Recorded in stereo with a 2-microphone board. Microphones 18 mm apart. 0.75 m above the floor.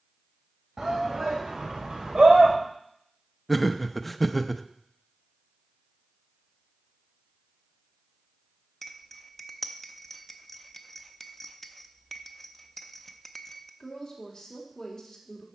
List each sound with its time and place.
0.8 s a shout: 40° right (ahead or behind), 3.5 m; by 2.5 s 75° right (ahead or behind), 3 m
3.5 s laughter: 10° left (ahead or behind), 0.7 m
8.8 s cutlery clinking: 15° left (ahead or behind), 0.7 m
13.8 s a woman speaking: 15° left (ahead or behind), 2.5 m